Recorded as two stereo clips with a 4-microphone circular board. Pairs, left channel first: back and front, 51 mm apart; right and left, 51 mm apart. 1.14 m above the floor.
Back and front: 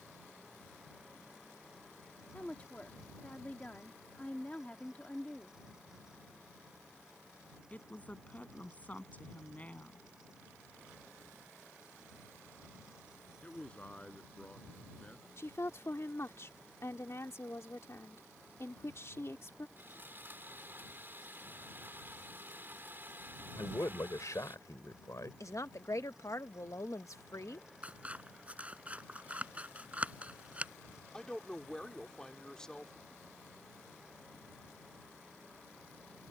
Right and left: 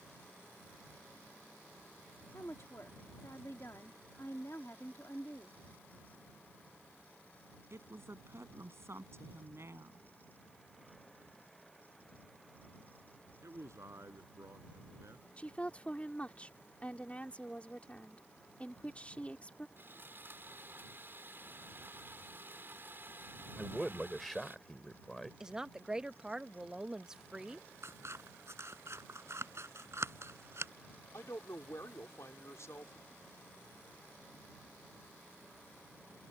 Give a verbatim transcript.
So much work, badly done, I am now having to undo. It was a bedlam sum to him now. It was I that brought him death. She felt for him much, and an answer was returned, in which she expressed... I would, like a shot, he replied. Is not the greater part of the lowlands free? I don't know where you'll find yourself.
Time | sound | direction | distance
2.3 | a woman speaking | 120° right | ?
7.7 | a woman speaking | 120° left | ?
13.4 | a man speaking | 110° left | ?
15.4 | a woman speaking | 155° right | ?
19.8 | sawing | 45° left | ?
23.6 | a man speaking | 175° right | ?
25.4 | a woman speaking | 165° left | ?
27.8 | scissors | 65° left | ?
31.1 | a woman speaking | 105° right | ?